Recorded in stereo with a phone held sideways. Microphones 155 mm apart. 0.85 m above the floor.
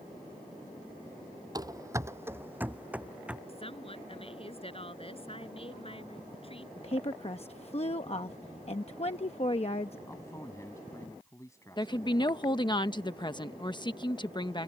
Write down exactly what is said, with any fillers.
Somewhat amazed at all this, I made my retreat. Paper crust flew off, and twenty-four yards. I'll phone him to bring police traffic. There could be no holding on to the present or seeking to bring back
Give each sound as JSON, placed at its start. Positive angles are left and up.
{"t": 1.6, "sound": "running footsteps", "side_deg": -25}
{"t": 3.5, "sound": "a woman speaking", "side_deg": 40}
{"t": 6.8, "sound": "a woman speaking", "side_deg": 40}
{"t": 10.1, "sound": "a man speaking", "side_deg": 20}
{"t": 11.8, "sound": "a woman speaking", "side_deg": 30}